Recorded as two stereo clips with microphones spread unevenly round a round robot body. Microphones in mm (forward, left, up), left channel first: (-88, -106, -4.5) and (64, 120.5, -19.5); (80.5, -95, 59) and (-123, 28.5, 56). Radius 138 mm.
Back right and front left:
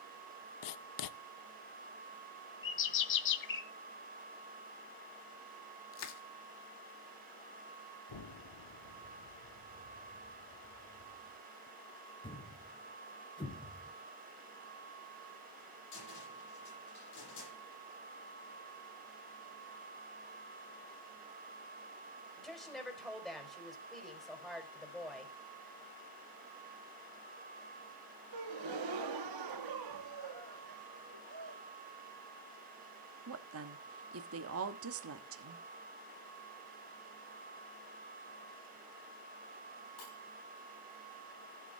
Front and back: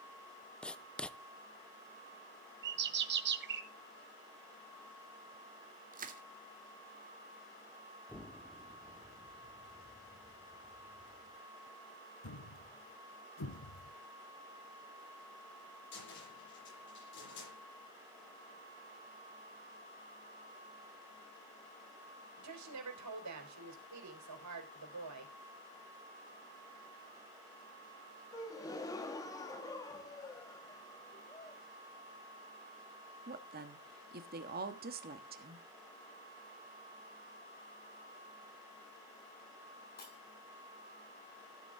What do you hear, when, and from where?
0.6 s writing: 120° right, 0.6 m
2.6 s a bird: 170° right, 1.4 m
5.9 s crushing: 155° right, 2 m
8.1 s an explosion: 115° right, 1.6 m
12.2 s a thud: 50° right, 2.0 m
15.9 s a cupboard door: 75° right, 8.5 m
22.4 s a woman speaking: 145° left, 4 m
28.3 s a gasp: 45° left, 1.0 m
33.3 s a woman speaking: 95° left, 1.4 m
40.0 s breaking glass: 80° right, 7 m